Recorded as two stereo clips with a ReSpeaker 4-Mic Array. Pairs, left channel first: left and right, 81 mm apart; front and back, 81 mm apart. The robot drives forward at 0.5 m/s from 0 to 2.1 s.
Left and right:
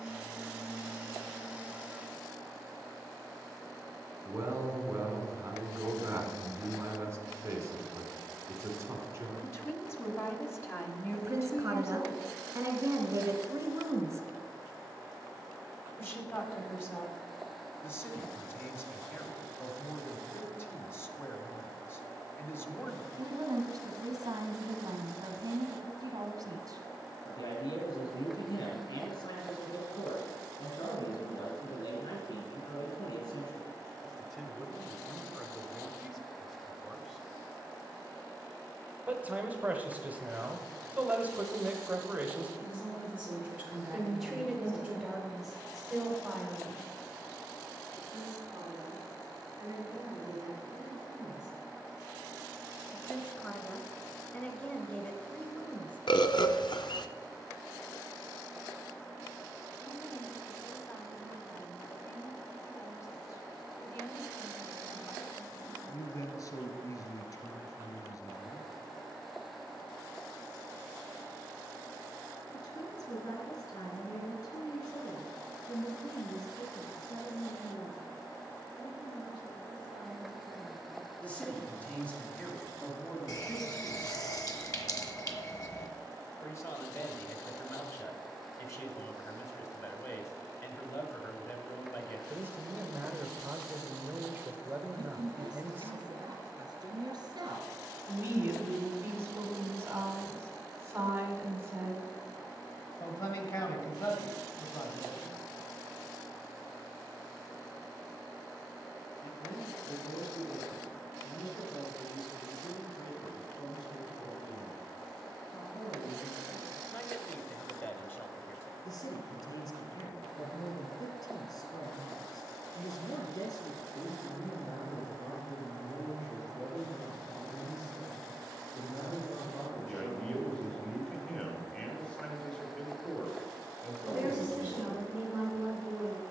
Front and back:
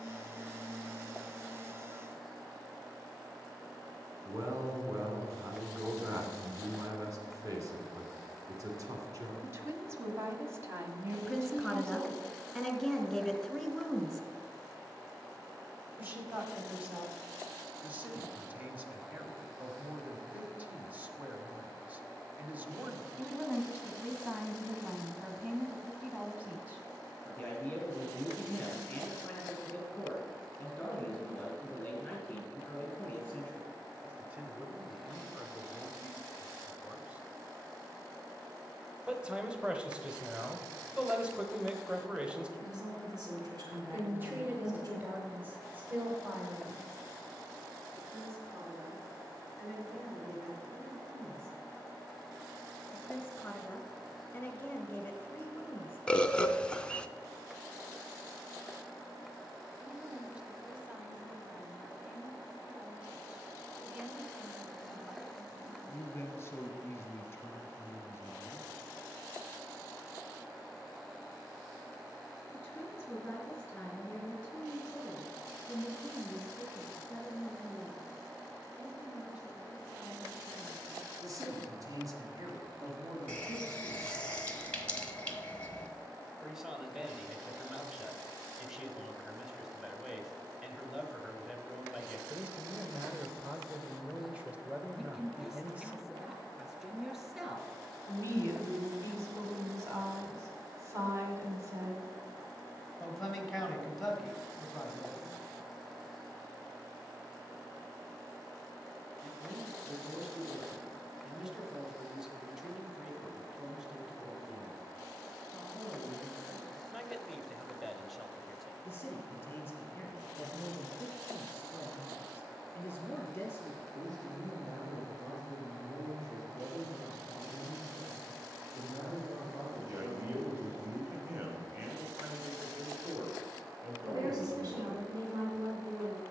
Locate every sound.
4.2 s a man speaking: 145° right, 2.5 m
9.4 s a woman speaking: 135° left, 1.4 m
11.1 s a woman speaking: 90° right, 1.5 m
16.0 s a woman speaking: 130° left, 1.7 m
17.8 s a man speaking: 130° left, 1.1 m
23.2 s a woman speaking: 110° right, 1.7 m
27.2 s a man speaking: 75° left, 4 m
34.0 s a man speaking: straight behind, 0.9 m
39.1 s a man speaking: 125° right, 1.0 m
42.6 s a woman speaking: 160° right, 3.5 m
43.9 s a woman speaking: 170° right, 1.6 m
47.9 s a woman speaking: 125° right, 3.5 m
52.9 s a woman speaking: 40° left, 1.3 m
56.1 s a bird: 75° left, 0.6 m
59.8 s a woman speaking: 115° left, 1.5 m
65.9 s a man speaking: 60° left, 1.9 m
72.5 s a woman speaking: 70° left, 3.5 m
78.8 s a woman speaking: 110° left, 5 m
81.2 s a man speaking: 165° left, 1.9 m
83.3 s a running tap: 70° left, 1.2 m
86.4 s a man speaking: 100° left, 1.5 m
92.3 s a man speaking: 130° right, 1.0 m
95.0 s a woman speaking: 105° right, 2.5 m
98.1 s a woman speaking: 145° right, 2.5 m
103.0 s a man speaking: 85° left, 2.5 m
109.2 s a man speaking: 100° left, 1.6 m
115.5 s a man speaking: 75° left, 3.5 m
116.9 s a man speaking: 90° left, 0.9 m
118.8 s a man speaking: 65° left, 3 m
123.9 s a man speaking: 140° left, 4.5 m
129.7 s a man speaking: 155° left, 1.4 m
134.0 s a woman speaking: 155° right, 4 m